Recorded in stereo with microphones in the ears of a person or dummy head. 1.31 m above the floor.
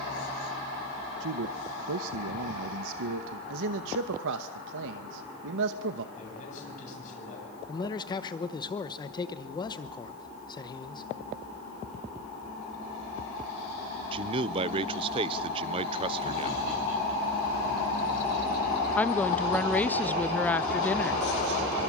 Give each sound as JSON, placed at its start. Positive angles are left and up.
{"t": 1.2, "sound": "a man speaking", "side_deg": -75, "distance_m": 0.9}
{"t": 3.5, "sound": "a man speaking", "side_deg": -70, "distance_m": 1.1}
{"t": 6.2, "sound": "a man speaking", "side_deg": 45, "distance_m": 9.0}
{"t": 7.7, "sound": "a man speaking", "side_deg": 20, "distance_m": 0.9}
{"t": 14.1, "sound": "a man speaking", "side_deg": -30, "distance_m": 0.7}
{"t": 19.0, "sound": "a woman speaking", "side_deg": 5, "distance_m": 0.5}